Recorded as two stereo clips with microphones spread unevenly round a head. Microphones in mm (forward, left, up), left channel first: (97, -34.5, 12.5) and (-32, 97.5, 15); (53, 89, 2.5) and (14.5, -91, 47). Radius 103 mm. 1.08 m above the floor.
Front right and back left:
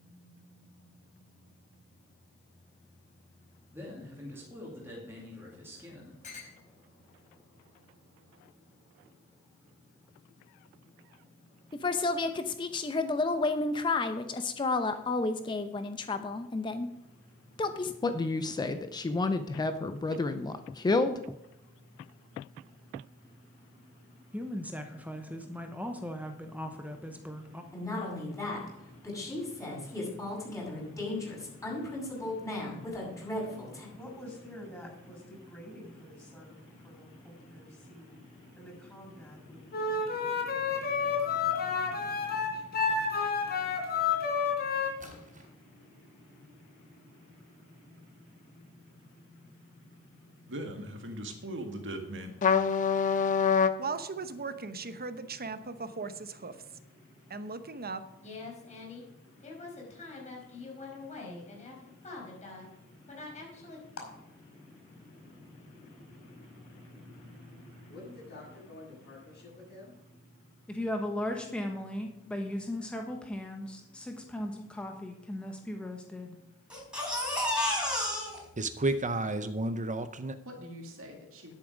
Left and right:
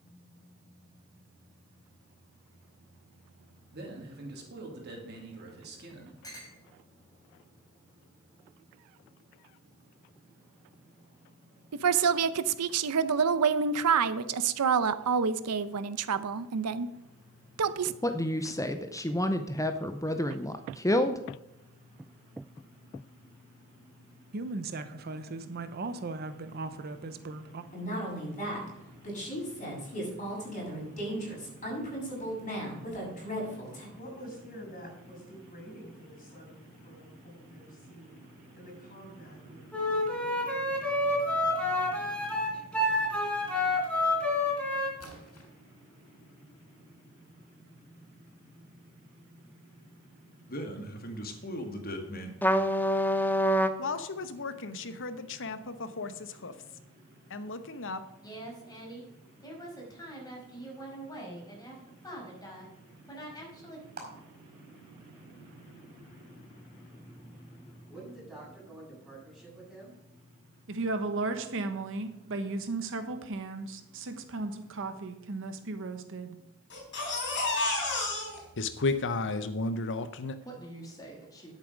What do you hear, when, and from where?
3.7 s a man speaking: 145° right, 2.5 m
6.2 s a clink: 5° left, 5 m
11.7 s a woman speaking: 115° right, 0.7 m
18.0 s a woman speaking: 20° left, 0.7 m
24.3 s a woman speaking: 145° right, 0.9 m
27.7 s a woman speaking: 30° left, 7 m
34.0 s a woman speaking: 35° left, 7 m
39.7 s a flute: 10° right, 3 m
45.0 s a splash: 85° left, 3.5 m
50.5 s a man speaking: 120° left, 1.8 m
52.4 s a trumpet: 15° right, 0.7 m
53.8 s a woman speaking: 95° left, 0.9 m
58.2 s a woman speaking: 5° left, 5 m
64.0 s a clap: 65° right, 5 m
67.9 s a man speaking: 15° right, 7 m
70.7 s a woman speaking: 130° right, 1.3 m
76.7 s a baby crying: 50° left, 4 m
78.6 s a man speaking: 85° left, 0.6 m
80.5 s a woman speaking: 150° left, 2.5 m